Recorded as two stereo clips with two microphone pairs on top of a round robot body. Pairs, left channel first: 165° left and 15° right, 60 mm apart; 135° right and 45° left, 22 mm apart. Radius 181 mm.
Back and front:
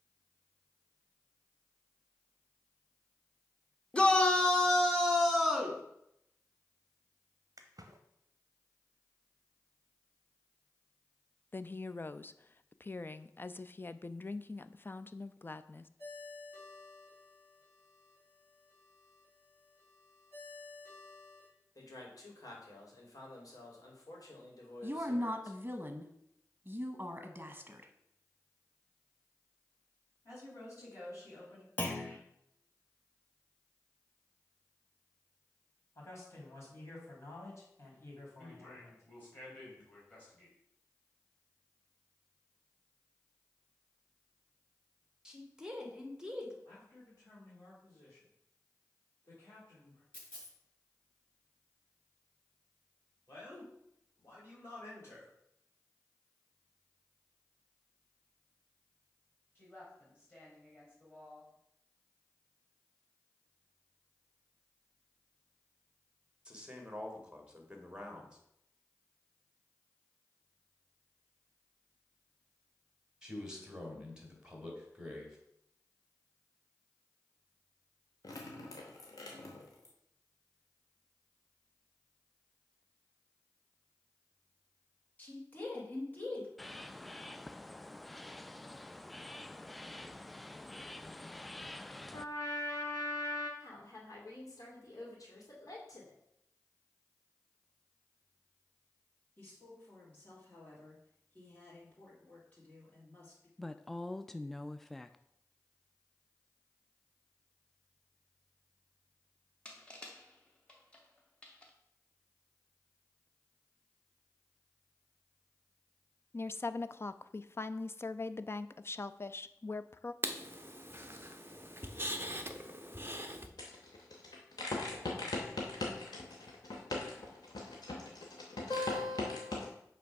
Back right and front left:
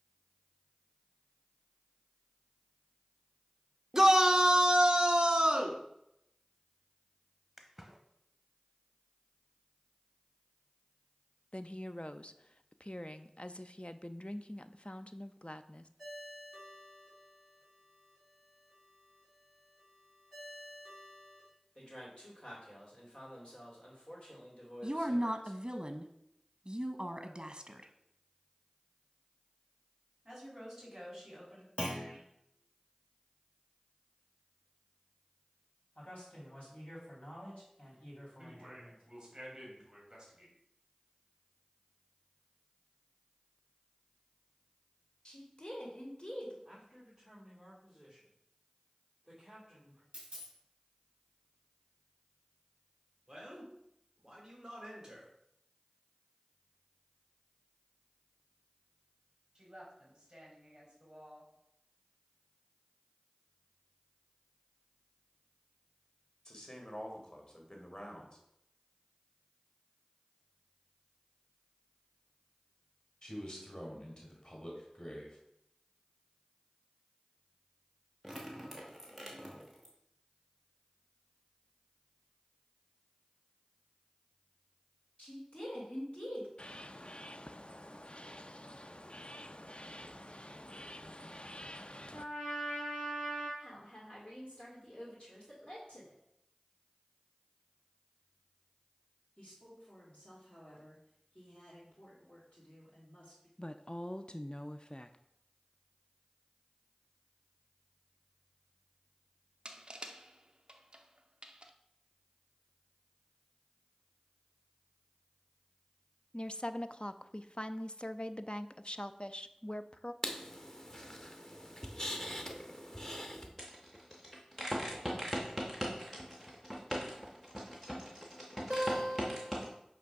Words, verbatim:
Then he arose, appearing as if he had been drinking at the fountain of gladness. They drank two cocktails and found themselves unfortunately devoid of You are not a villain. You are a dastard. As he rose to go, she opened. Augustine was eager for knowledge and eager for entertainment. We'll stand in to investigate. She did, indeed. After determining our position, the captain... Well, why do you not enter? She left them standing against the wall. It's the same at all the clubs. I've been the rounds. She was thrown into the public grave. She did, indeed. How had Irene started the overtures that led to them? He spoke for himself, however. He had important work to do and must be... But all to no effect. Near seven o'clock, we finally surveyed the bank of shellfish, where per...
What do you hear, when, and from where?
3.9 s a shout: 95° left, 1.0 m; by 5.8 s 75° left, 1.9 m
7.6 s a splash: 45° right, 0.7 m
11.5 s a woman speaking: 150° right, 0.6 m
16.0 s a ringtone: 125° left, 3.5 m
21.8 s a man speaking: 175° left, 2.5 m
24.8 s a woman speaking: 35° left, 0.9 m
30.2 s a woman speaking: 125° left, 4.5 m
31.8 s a clunk: 140° right, 0.7 m
36.0 s a man speaking: 155° right, 2.5 m
38.4 s a man speaking: 100° left, 3 m
45.2 s a woman speaking: 95° right, 1.7 m
46.6 s a man speaking: 120° left, 3.5 m
50.1 s a dropped coin: 100° left, 4 m
53.3 s a man speaking: 115° left, 3 m
59.5 s a woman speaking: 100° left, 4 m
66.5 s a man speaking: 90° right, 1.7 m
73.2 s a man speaking: 95° right, 2.5 m
78.2 s dripping: 135° left, 0.9 m
85.2 s a woman speaking: 135° right, 2.5 m
86.6 s a bird: 105° right, 0.5 m
92.1 s a trumpet: 170° right, 0.5 m
93.6 s a woman speaking: 175° right, 2.5 m
99.4 s a woman speaking: 130° right, 2.5 m
103.6 s a woman speaking: 110° right, 0.5 m
109.7 s crushing: 90° left, 0.6 m
116.3 s a woman speaking: 170° right, 0.5 m
120.2 s writing: 75° right, 0.7 m
123.6 s a rattle: 150° left, 0.6 m
128.7 s a guitar: 155° left, 0.6 m